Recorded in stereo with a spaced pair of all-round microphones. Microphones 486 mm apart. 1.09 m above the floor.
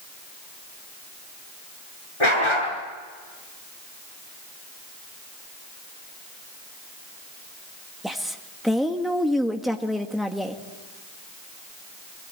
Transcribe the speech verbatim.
Yes, they know you ejaculated Thenardier.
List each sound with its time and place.
2.2 s a dog barking: 75° left (ahead or behind), 7.5 m
8.0 s a woman speaking: centre (ahead or behind), 1.4 m